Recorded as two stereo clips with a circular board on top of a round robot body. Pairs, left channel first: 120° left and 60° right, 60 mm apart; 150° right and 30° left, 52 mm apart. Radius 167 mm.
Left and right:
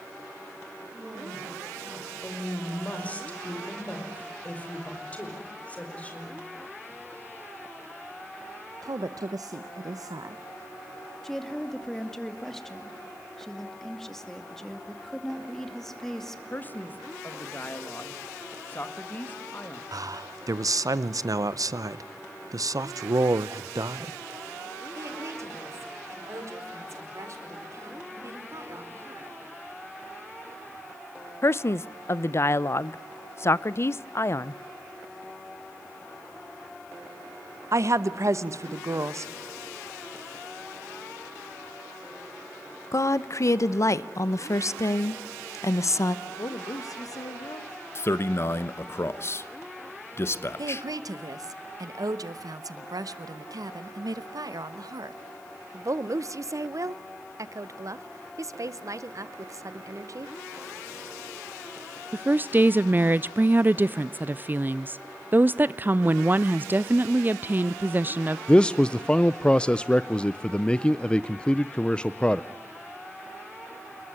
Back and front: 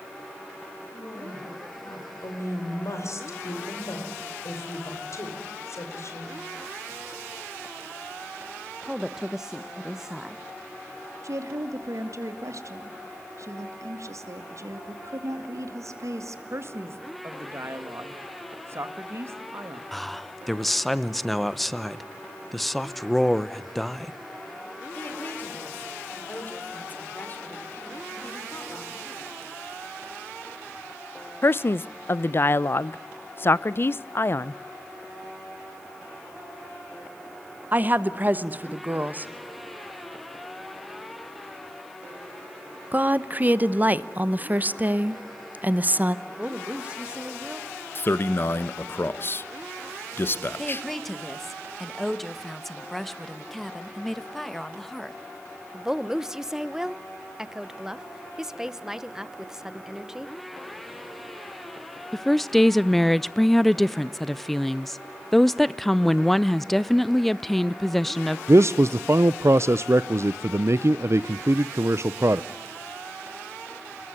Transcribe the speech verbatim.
"Only you must remember if you have to," said the genie. Talbot took a seat at his side. She had heard the peremptory question. She looked anxiously at the Jew, but could not read his face. Persons of the dialogue. Socrates, Ion. Ah, there was silence now outside. The soft roar had died. Persons of the dialogue. Socrates, Ion. I have the presents for the girls. God created light on the first day, and the sun. thirty-nine across. Dispatch. They agreed to this, and Ogier found some brushwood in the cabin and made a fire on the hearth. A bull moose, you say, Will? Echoed Bluff, his face lighting up with sudden energy. The first days of marriage bring out a different set of feelings. Those that come when one has definitely obtained possession of... This was the final process requisite for the making of a completed commercial product.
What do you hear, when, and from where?
0.9 s a woman speaking: 115° right, 9.5 m
2.2 s a woman speaking: 175° right, 5 m
8.8 s a woman speaking: 50° right, 0.9 m
11.2 s a woman speaking: 35° left, 2.5 m
16.5 s a man speaking: 60° left, 1.9 m
19.9 s a man speaking: 60° right, 0.9 m
24.9 s a woman speaking: 95° right, 4.5 m
31.4 s a man speaking: 165° left, 0.5 m
37.7 s a woman speaking: 25° right, 1.2 m
42.9 s a woman speaking: 85° left, 0.9 m
46.2 s a woman speaking: 100° left, 1.6 m
48.0 s a man speaking: 165° left, 1.1 m
50.6 s a woman speaking: 65° right, 1.3 m
55.7 s a woman speaking: 50° right, 1.2 m
62.1 s a woman speaking: 65° right, 0.5 m
68.5 s a man speaking: 50° left, 0.6 m